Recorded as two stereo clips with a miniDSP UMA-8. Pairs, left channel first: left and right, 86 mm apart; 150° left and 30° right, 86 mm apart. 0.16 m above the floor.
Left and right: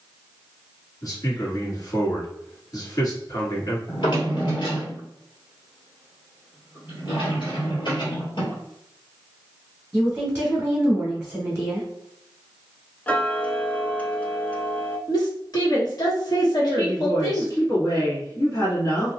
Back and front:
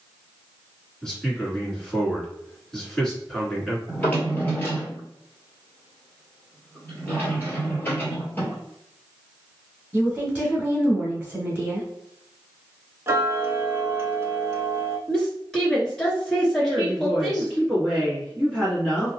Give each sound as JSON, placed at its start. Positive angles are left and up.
{"t": 1.0, "sound": "a man speaking", "azimuth_deg": 70, "distance_m": 1.8}
{"t": 3.9, "sound": "a drawer", "azimuth_deg": 85, "distance_m": 1.6}
{"t": 9.9, "sound": "a woman speaking", "azimuth_deg": -70, "distance_m": 1.2}
{"t": 13.1, "sound": "ticking", "azimuth_deg": 25, "distance_m": 0.6}
{"t": 15.1, "sound": "a woman speaking", "azimuth_deg": 70, "distance_m": 1.9}
{"t": 16.6, "sound": "a woman speaking", "azimuth_deg": 60, "distance_m": 1.8}